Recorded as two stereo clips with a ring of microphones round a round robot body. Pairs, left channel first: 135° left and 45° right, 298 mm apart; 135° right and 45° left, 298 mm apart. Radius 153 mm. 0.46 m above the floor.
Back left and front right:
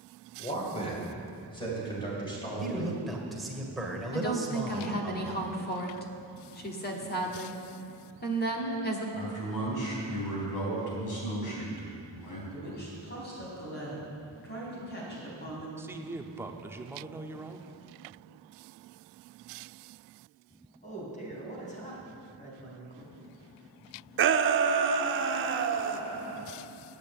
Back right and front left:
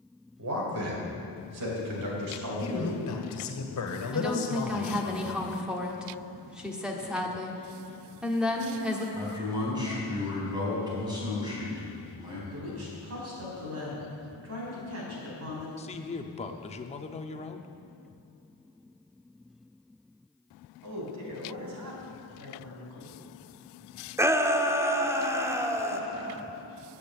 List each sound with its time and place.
0.4 s a man speaking: 70° left, 2.5 m; by 3.0 s 60° left, 4.5 m
2.6 s a man speaking: 135° right, 1.8 m
4.1 s a woman speaking: 130° left, 1.3 m
9.2 s a man speaking: 120° left, 4 m
12.5 s a woman speaking: 80° left, 4.5 m
15.8 s a woman speaking: 115° right, 0.7 m
20.8 s a man speaking: 70° left, 3.5 m
24.2 s a shout: 30° right, 0.9 m